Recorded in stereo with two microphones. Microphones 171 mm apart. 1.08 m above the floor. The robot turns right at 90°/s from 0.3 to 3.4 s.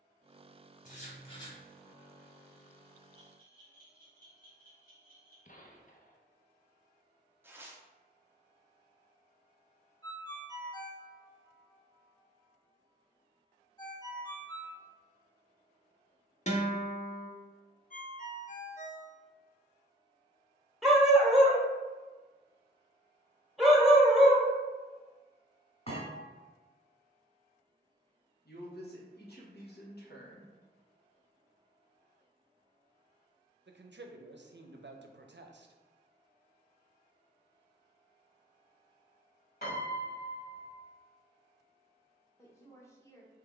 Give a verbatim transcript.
You will visit each of these in turn. The contributor seemed about to protest. But you are here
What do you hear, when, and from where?
0.8 s writing: 95° left, 0.9 m; by 1.6 s 165° left, 0.9 m
3.1 s a bell: 35° left (ahead or behind), 2.0 m; by 5.3 s 55° left (ahead or behind), 2.0 m
5.5 s a gunshot: 50° left (ahead or behind), 0.6 m
7.4 s tearing paper: 10° right (ahead or behind), 0.6 m
10.0 s a ringtone: 20° left (ahead or behind), 1.3 m
16.5 s a guitar: 40° left (ahead or behind), 0.7 m
17.9 s a ringtone: 45° left (ahead or behind), 0.7 m
20.8 s a dog barking: centre (ahead or behind), 1.0 m
25.9 s a thud: 35° left (ahead or behind), 1.9 m
28.4 s a man speaking: 65° left (ahead or behind), 1.2 m
33.7 s a man speaking: 85° right, 0.6 m
39.6 s a piano: 60° left (ahead or behind), 1.5 m
42.4 s a woman speaking: 15° left (ahead or behind), 1.1 m